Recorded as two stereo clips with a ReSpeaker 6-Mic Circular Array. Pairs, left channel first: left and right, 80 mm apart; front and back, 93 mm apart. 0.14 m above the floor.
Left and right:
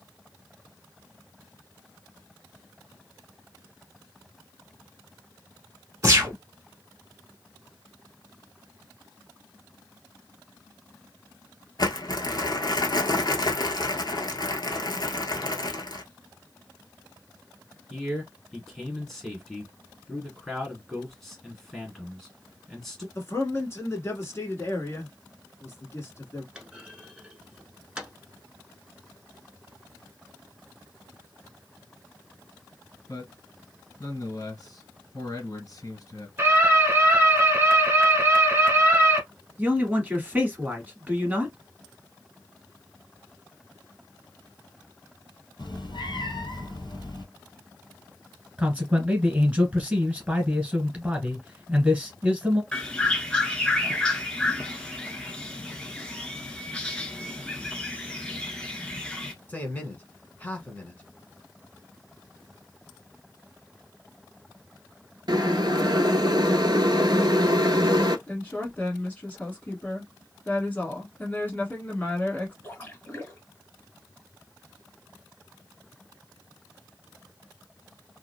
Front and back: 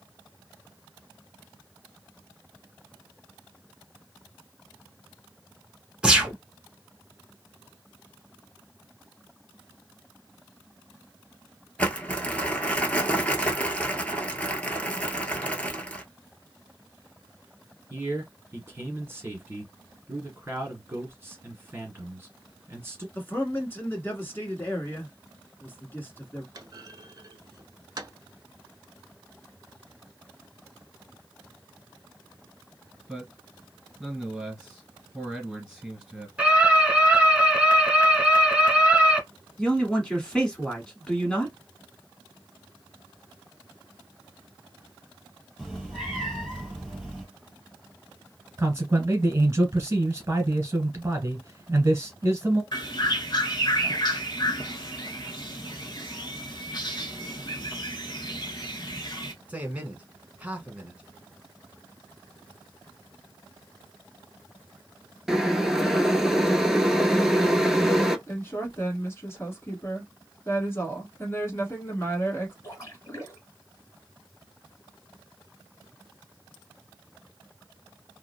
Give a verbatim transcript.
Here he came in safety through the crowd of ghosts and phantoms, and stood. The ferment in the devastated area was the gift of their. But nonetheless, poor Edward seems to have. You only want your face wiped, do you not? Consequently, the angel perceives by the assumed body, and this is the mo- Say a minute, half a minute. In short then, Mistress Housekeeper, that is all, and there is nothing the matter ex-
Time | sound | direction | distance
6.0 | a gunshot | 100° right | 1.0 m
11.8 | crumpling | 75° left | 0.8 m
17.9 | a man speaking | 175° left | 1.7 m
23.1 | a man speaking | 55° left | 1.4 m
26.6 | a clunk | 160° right | 0.7 m
33.1 | a man speaking | 90° left | 1.9 m
36.4 | a scream | 110° right | 1.3 m
39.6 | a man speaking | 65° right | 1.3 m
45.6 | a cat meowing | 90° left | 1.7 m
48.6 | a man speaking | 150° right | 1.4 m
52.7 | a bird | 15° left | 0.8 m
59.5 | a man speaking | 125° left | 1.1 m
65.3 | boiling | 95° right | 0.6 m
68.3 | a woman speaking | 35° left | 1.3 m
72.6 | a splash | 40° left | 2 m